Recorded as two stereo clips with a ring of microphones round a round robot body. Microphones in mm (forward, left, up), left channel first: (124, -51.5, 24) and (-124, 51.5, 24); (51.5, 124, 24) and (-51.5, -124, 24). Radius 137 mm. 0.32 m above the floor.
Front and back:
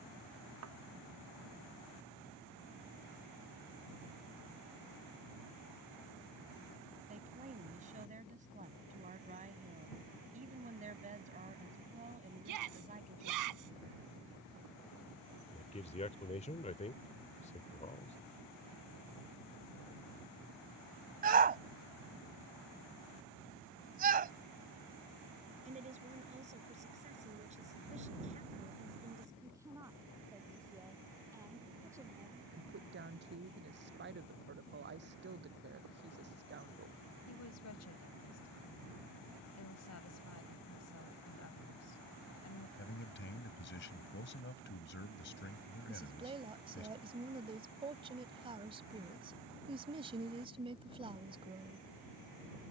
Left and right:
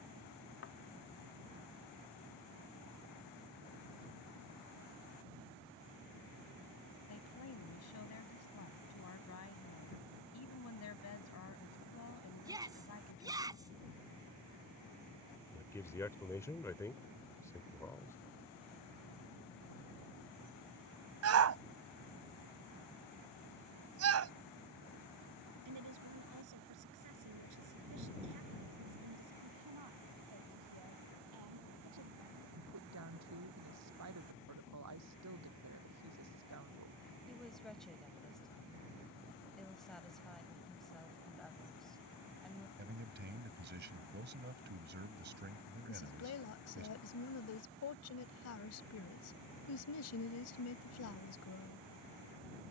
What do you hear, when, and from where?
0.6 s a thud: 120° left
7.1 s a woman speaking: 95° left
12.4 s a shout: 170° left
15.5 s a man speaking: straight ahead
21.2 s a shout: 145° right
25.6 s a woman speaking: 135° right
29.4 s a woman speaking: 120° right
32.5 s a woman speaking: 150° right
37.3 s a woman speaking: 20° right
42.8 s a man speaking: 65° right
45.9 s a woman speaking: 90° left